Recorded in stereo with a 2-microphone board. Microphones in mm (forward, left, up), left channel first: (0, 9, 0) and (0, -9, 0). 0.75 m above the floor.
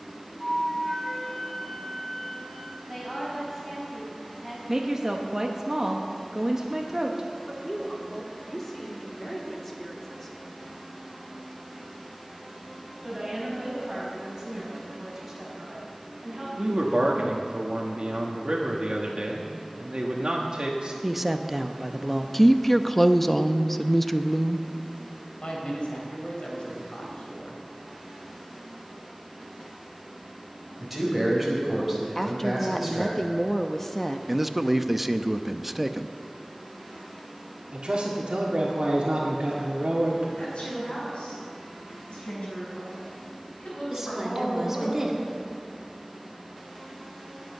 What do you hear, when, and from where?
0.4 s a flute: 20° left (ahead or behind), 1.2 m
2.9 s a woman speaking: 10° left (ahead or behind), 5.5 m
4.7 s a woman speaking: 25° right (ahead or behind), 0.9 m
7.5 s a woman speaking: 10° left (ahead or behind), 2.5 m
13.0 s a woman speaking: 10° right (ahead or behind), 5.5 m
16.6 s a man speaking: 50° right (ahead or behind), 1.2 m
21.0 s a man speaking: 5° right (ahead or behind), 0.6 m
22.3 s a woman speaking: 10° left (ahead or behind), 0.5 m
25.4 s a man speaking: 65° left (ahead or behind), 4 m
30.8 s a man speaking: centre (ahead or behind), 4 m
32.1 s a woman speaking: 20° left (ahead or behind), 0.5 m
34.3 s a man speaking: 5° right (ahead or behind), 0.5 m
37.7 s a man speaking: 70° right (ahead or behind), 1.6 m
40.4 s a woman speaking: 75° left (ahead or behind), 5 m
43.9 s a woman speaking: 20° right (ahead or behind), 2 m